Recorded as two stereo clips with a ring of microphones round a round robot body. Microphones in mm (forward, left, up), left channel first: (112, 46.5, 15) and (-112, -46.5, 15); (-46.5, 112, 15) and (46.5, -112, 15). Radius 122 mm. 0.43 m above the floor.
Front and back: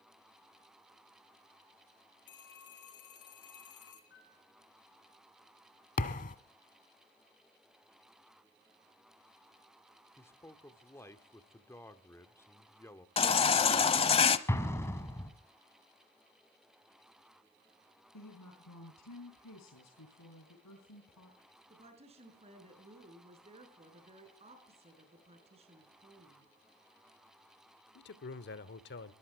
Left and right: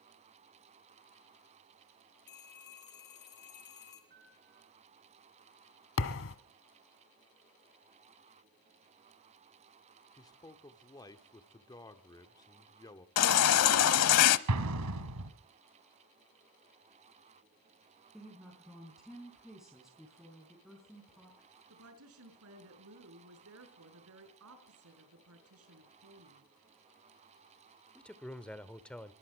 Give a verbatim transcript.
He spoke of life with the dog ribs and yellow. He had not gone ten paces before the earthen pot. The partition planned at Lulu was therefore the very opposite of the partition at home. We took rooms at a hotel in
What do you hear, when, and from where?
2.3 s a phone ringing: 70° left, 6.5 m
4.1 s a piano: 15° right, 4 m
6.0 s a thud: 80° left, 1.5 m
10.2 s a man speaking: 80° left, 1.2 m
13.2 s a baby crying: 90° left, 0.8 m
14.5 s an explosion: 55° right, 1.7 m
18.1 s a woman speaking: 20° left, 4.5 m
21.7 s a woman speaking: 95° right, 4.5 m
27.9 s a man speaking: 30° left, 1.1 m